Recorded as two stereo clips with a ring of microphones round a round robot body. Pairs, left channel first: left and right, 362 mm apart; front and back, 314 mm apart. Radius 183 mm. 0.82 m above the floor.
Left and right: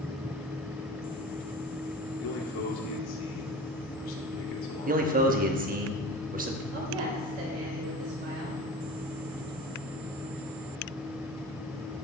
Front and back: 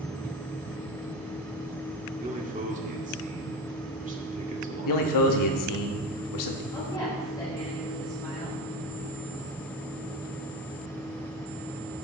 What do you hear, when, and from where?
2.2 s a man speaking: 115° left, 2.5 m
4.9 s a man speaking: 25° right, 1.2 m
6.7 s a woman speaking: 80° right, 3.5 m